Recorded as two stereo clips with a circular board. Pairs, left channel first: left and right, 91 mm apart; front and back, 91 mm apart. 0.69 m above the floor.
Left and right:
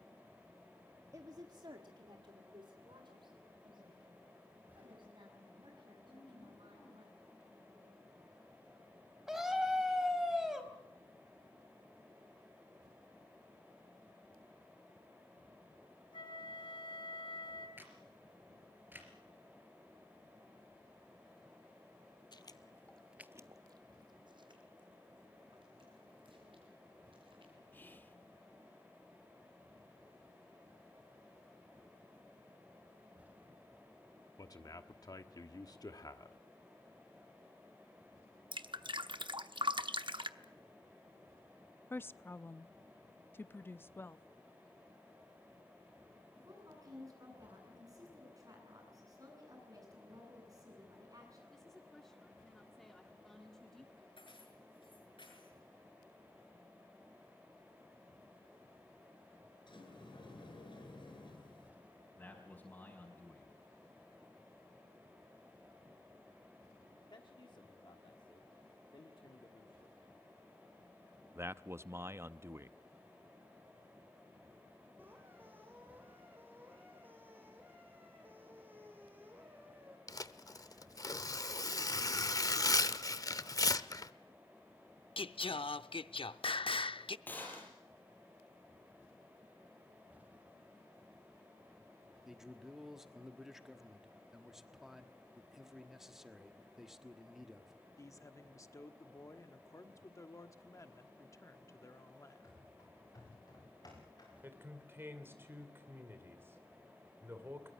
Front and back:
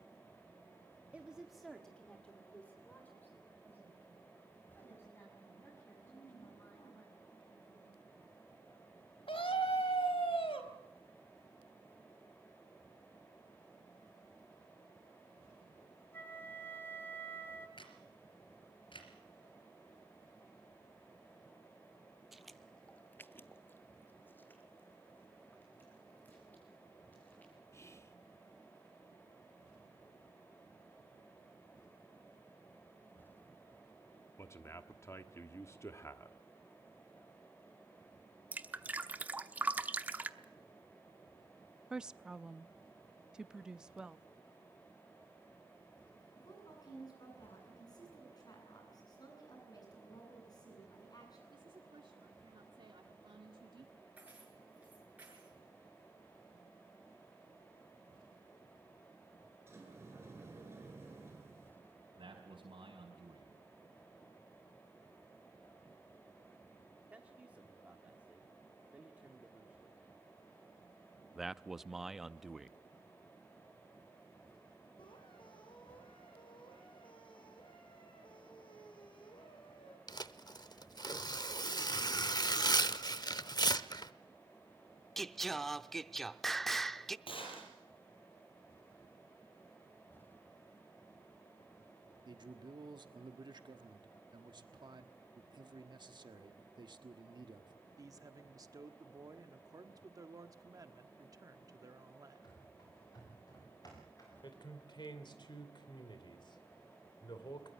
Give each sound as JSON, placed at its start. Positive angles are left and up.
{"t": 1.1, "sound": "a woman speaking", "azimuth_deg": -115, "distance_m": 1.4}
{"t": 6.0, "sound": "a woman speaking", "azimuth_deg": 25, "distance_m": 7.0}
{"t": 9.3, "sound": "a scream", "azimuth_deg": -5, "distance_m": 4.5}
{"t": 16.1, "sound": "a flute", "azimuth_deg": 65, "distance_m": 3.5}
{"t": 17.8, "sound": "a camera shutter", "azimuth_deg": -25, "distance_m": 3.0}
{"t": 22.3, "sound": "footsteps", "azimuth_deg": 95, "distance_m": 1.1}
{"t": 27.7, "sound": "whispering", "azimuth_deg": 35, "distance_m": 1.2}
{"t": 34.4, "sound": "a man speaking", "azimuth_deg": 55, "distance_m": 1.3}
{"t": 38.5, "sound": "dripping", "azimuth_deg": -110, "distance_m": 0.9}
{"t": 41.9, "sound": "a woman speaking", "azimuth_deg": 110, "distance_m": 0.5}
{"t": 46.4, "sound": "a woman speaking", "azimuth_deg": -45, "distance_m": 9.0}
{"t": 51.5, "sound": "a woman speaking", "azimuth_deg": 175, "distance_m": 2.0}
{"t": 54.2, "sound": "keys jangling", "azimuth_deg": 105, "distance_m": 6.5}
{"t": 59.7, "sound": "a sliding door", "azimuth_deg": 115, "distance_m": 8.0}
{"t": 62.2, "sound": "a man speaking", "azimuth_deg": 155, "distance_m": 4.0}
{"t": 67.1, "sound": "a man speaking", "azimuth_deg": 110, "distance_m": 1.4}
{"t": 71.3, "sound": "a man speaking", "azimuth_deg": -95, "distance_m": 0.5}
{"t": 75.0, "sound": "a squeak", "azimuth_deg": -25, "distance_m": 4.5}
{"t": 80.1, "sound": "tearing paper", "azimuth_deg": 40, "distance_m": 0.7}
{"t": 85.2, "sound": "singing", "azimuth_deg": 85, "distance_m": 0.5}
{"t": 87.3, "sound": "a gunshot", "azimuth_deg": 20, "distance_m": 5.5}
{"t": 92.2, "sound": "a man speaking", "azimuth_deg": -175, "distance_m": 1.4}
{"t": 98.0, "sound": "a man speaking", "azimuth_deg": 140, "distance_m": 1.2}
{"t": 102.4, "sound": "running footsteps", "azimuth_deg": 40, "distance_m": 8.5}
{"t": 104.4, "sound": "a man speaking", "azimuth_deg": -30, "distance_m": 2.5}